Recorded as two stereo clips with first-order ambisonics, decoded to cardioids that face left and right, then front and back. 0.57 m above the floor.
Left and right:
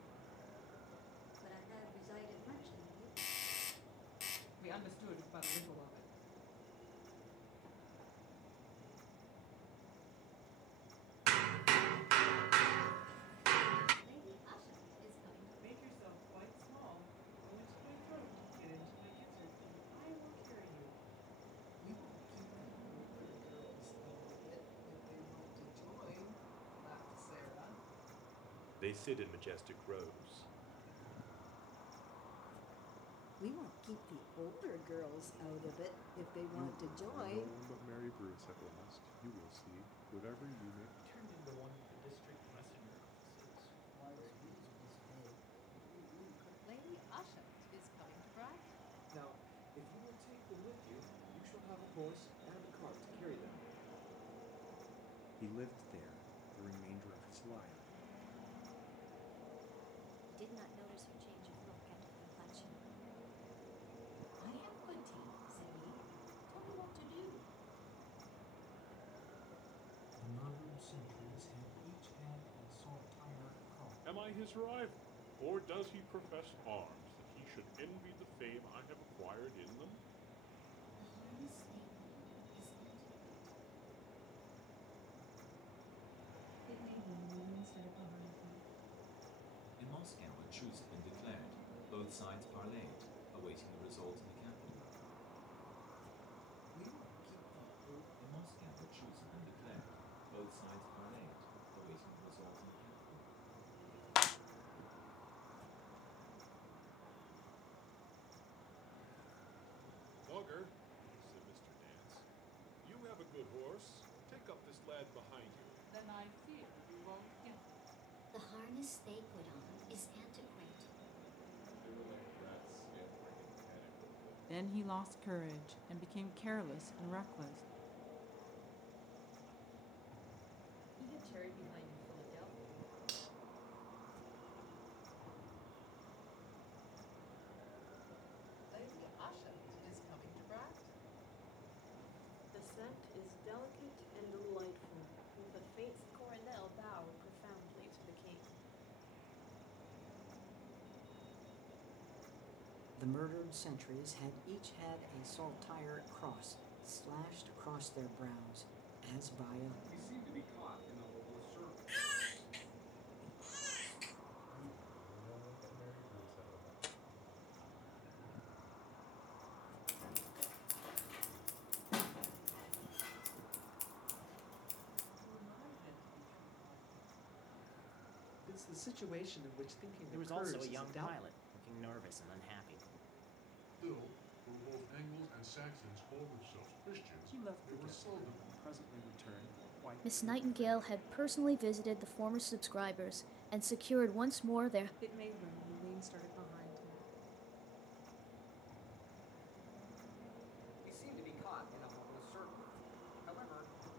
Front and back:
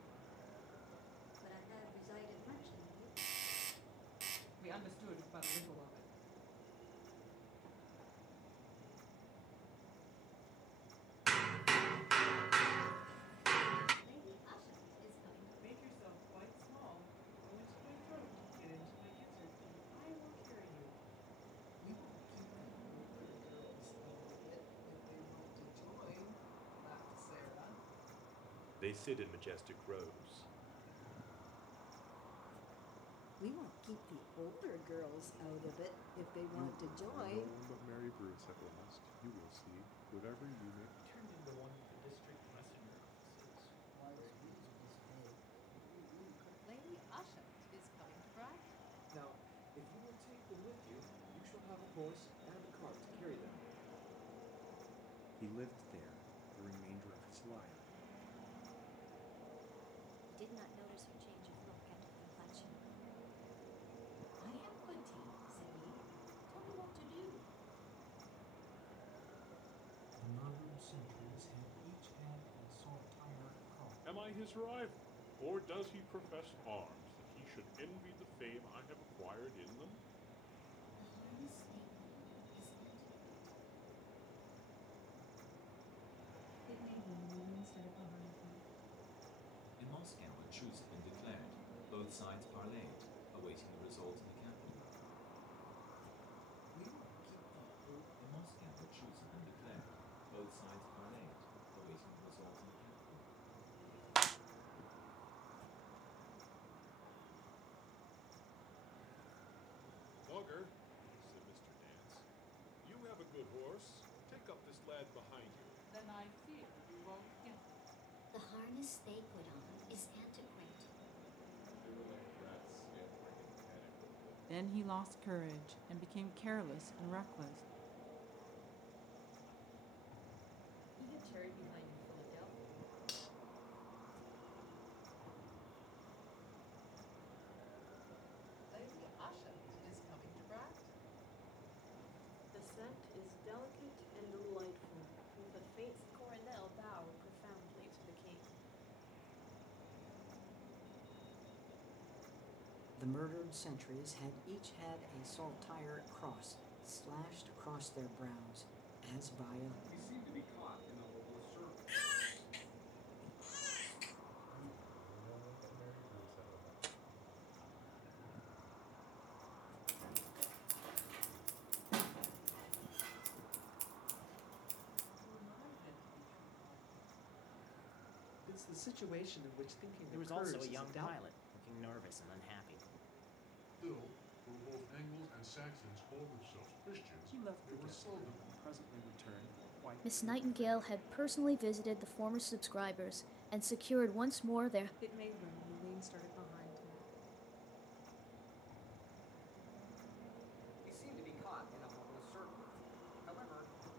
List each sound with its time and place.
1.4 s a woman speaking: 15° left, 5 m
3.2 s a doorbell: 135° left, 1.8 m
4.6 s a woman speaking: 110° left, 3 m
11.3 s hammering: 110° right, 1.1 m
14.0 s a woman speaking: 50° right, 9 m
15.6 s a woman speaking: 55° right, 8 m
21.8 s a woman speaking: 20° left, 5 m
28.8 s a man speaking: 125° right, 1.4 m
33.4 s a woman speaking: 35° left, 1.0 m
36.5 s a man speaking: 15° left, 0.8 m
41.0 s a man speaking: 25° left, 3.5 m
43.7 s a man speaking: 175° left, 2.5 m
46.6 s a woman speaking: 80° left, 1.1 m
49.1 s a man speaking: 115° right, 2.0 m
55.4 s a man speaking: 95° left, 0.9 m
60.3 s a woman speaking: 140° right, 1.5 m
64.4 s a woman speaking: 60° left, 6 m
70.2 s a man speaking: 165° left, 4 m
74.0 s a man speaking: 85° right, 1.5 m
81.0 s a woman speaking: 15° right, 8 m
86.7 s a woman speaking: 30° right, 8.5 m
89.8 s a man speaking: 40° left, 4 m
96.7 s a woman speaking: 10° left, 5 m
98.2 s a man speaking: 30° right, 9.5 m
104.2 s a clap: 125° left, 0.5 m
110.3 s a man speaking: 45° right, 1.6 m
115.9 s a woman speaking: 80° right, 3 m
118.3 s a woman speaking: 20° right, 3 m
121.8 s a man speaking: 55° right, 9 m
124.5 s a woman speaking: straight behind, 0.6 m
131.0 s a woman speaking: 15° left, 5 m
133.1 s cutlery clinking: 65° right, 1.4 m
138.7 s a woman speaking: 70° left, 6 m
142.5 s a woman speaking: 65° left, 2.5 m
146.1 s a woman speaking: 60° left, 3 m
153.0 s a man speaking: 90° right, 1.6 m
159.9 s a man speaking: 10° right, 7.5 m
161.9 s a baby crying: straight ahead, 6 m
164.5 s a man speaking: 160° left, 4 m
166.8 s tearing paper: 145° left, 1.4 m
169.9 s scissors: 150° left, 1.6 m
175.2 s a woman speaking: 45° right, 7.5 m
178.5 s a man speaking: 5° left, 1.9 m
180.1 s a man speaking: 45° right, 1.2 m
183.8 s a man speaking: 80° right, 3.5 m
187.3 s a man speaking: 170° right, 1.5 m
190.0 s a woman speaking: 95° right, 0.6 m
195.0 s a woman speaking: 45° right, 1.4 m
200.8 s a man speaking: 70° left, 3 m